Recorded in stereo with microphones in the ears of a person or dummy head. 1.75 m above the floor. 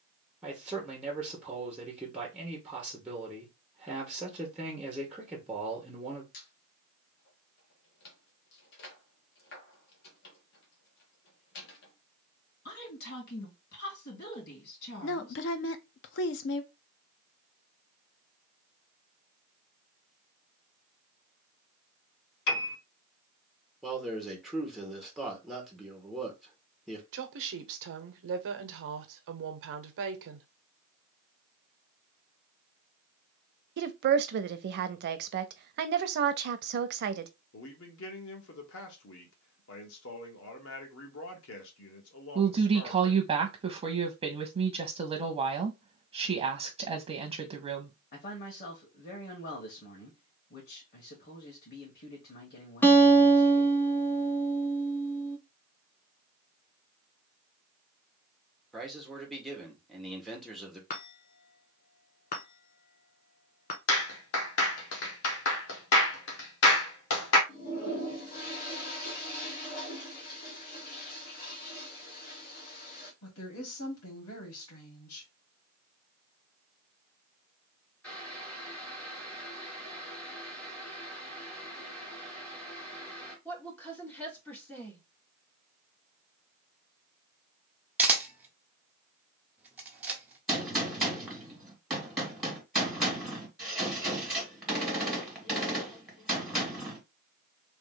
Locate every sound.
0.4 s a man speaking: 5° right (ahead or behind), 1.4 m
6.3 s a squeak: 60° left (ahead or behind), 1.3 m
12.7 s a woman speaking: 60° left (ahead or behind), 2.5 m
15.0 s a woman speaking: 60° left (ahead or behind), 0.5 m
22.5 s a piano: 65° left (ahead or behind), 2.5 m
23.8 s a man speaking: centre (ahead or behind), 1.5 m
27.1 s a woman speaking: 65° right (ahead or behind), 0.9 m
33.8 s a woman speaking: 55° right (ahead or behind), 0.6 m
37.5 s a man speaking: 75° left (ahead or behind), 1.2 m
42.4 s a woman speaking: 30° right (ahead or behind), 0.6 m
48.1 s a man speaking: 55° left (ahead or behind), 1.3 m
52.8 s a guitar: 10° left (ahead or behind), 0.8 m
58.7 s a man speaking: centre (ahead or behind), 1.4 m
60.9 s a chime: 50° left (ahead or behind), 1.6 m
63.9 s a clap: 70° left (ahead or behind), 1.5 m
67.5 s a toilet flushing: 50° left (ahead or behind), 1.5 m
73.2 s a woman speaking: 80° left, 1.9 m
78.0 s boiling: 5° left (ahead or behind), 2.0 m
83.5 s a woman speaking: 10° left (ahead or behind), 1.7 m
88.0 s a camera shutter: 10° right (ahead or behind), 1.1 m
90.5 s a gunshot: centre (ahead or behind), 2 m